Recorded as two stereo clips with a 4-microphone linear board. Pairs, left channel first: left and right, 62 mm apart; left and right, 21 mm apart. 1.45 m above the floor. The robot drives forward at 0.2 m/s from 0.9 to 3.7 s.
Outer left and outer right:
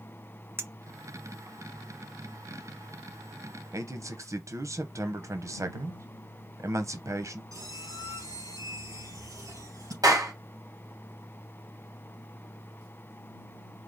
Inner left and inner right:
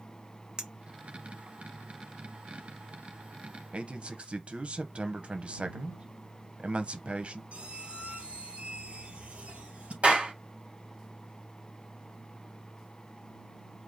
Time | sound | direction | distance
0.6 | a clink | 40° right (ahead or behind) | 0.6 m
3.7 | a man speaking | 55° right (ahead or behind) | 0.7 m
7.5 | a squeak | 70° right (ahead or behind) | 3 m
10.0 | a clap | 80° right | 2.5 m